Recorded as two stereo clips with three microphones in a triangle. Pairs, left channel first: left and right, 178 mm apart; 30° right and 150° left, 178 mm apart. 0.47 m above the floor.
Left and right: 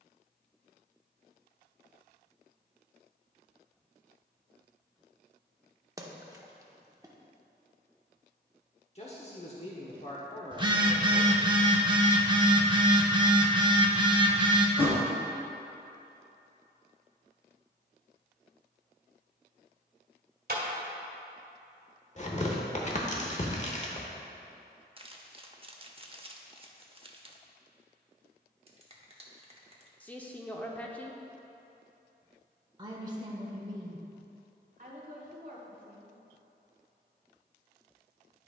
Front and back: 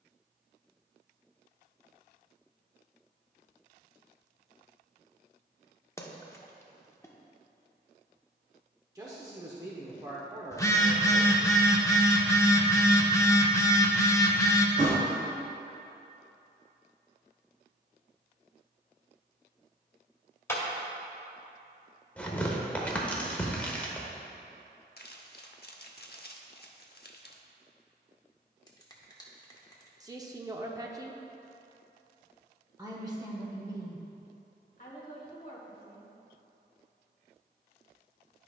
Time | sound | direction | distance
6.0 | a splash | 70° right | 0.8 m
8.9 | a man speaking | 95° left | 0.9 m
10.5 | a phone buzzing | 80° right | 0.7 m
14.8 | a thud | 110° left | 1.6 m
20.5 | a clap | 105° right | 1.8 m
22.2 | tearing paper | 50° left | 1.0 m
25.0 | crumpling | 35° right | 0.7 m
28.7 | a finger snap | 80° right | 1.1 m
30.0 | a man speaking | 150° left | 0.7 m
32.8 | a woman speaking | 145° right | 1.1 m
34.8 | a woman speaking | 60° right | 1.4 m